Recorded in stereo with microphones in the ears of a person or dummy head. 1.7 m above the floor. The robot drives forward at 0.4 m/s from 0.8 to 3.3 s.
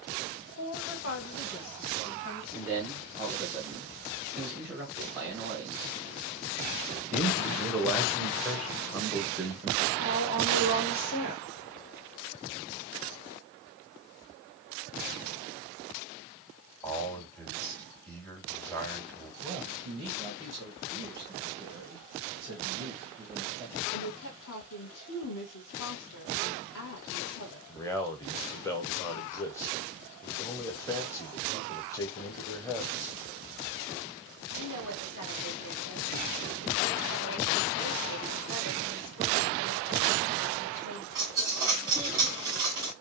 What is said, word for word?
And then, all of a sudden, she was interrupted by a noise. Yes, you made a lasting impression. Humble Vincent. All on the wrong set. All of his eager desire to... Well, you need not be so fierce, Mister Barry, said the youth with an affection. They kept talking to Missus Foster and at each other. In reality, the bell did not exist. It was only a fancy that people had taken into their heads. You know what the Saturday is.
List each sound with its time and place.
0.6 s a woman speaking: 65° left (ahead or behind), 1.5 m; by 2.4 s 55° left (ahead or behind), 1.7 m
2.5 s a man speaking: 10° right (ahead or behind), 1.2 m
7.1 s a man speaking: centre (ahead or behind), 1.2 m
9.9 s a woman speaking: 55° left (ahead or behind), 1.6 m
16.8 s a man speaking: 5° left (ahead or behind), 2.5 m
19.4 s a man speaking: 15° right (ahead or behind), 1.5 m
23.9 s a woman speaking: 75° left (ahead or behind), 1.1 m
27.7 s a man speaking: 15° left (ahead or behind), 0.6 m
34.6 s a woman speaking: 70° left (ahead or behind), 1.9 m
41.1 s a dropped coin: 15° right (ahead or behind), 1.5 m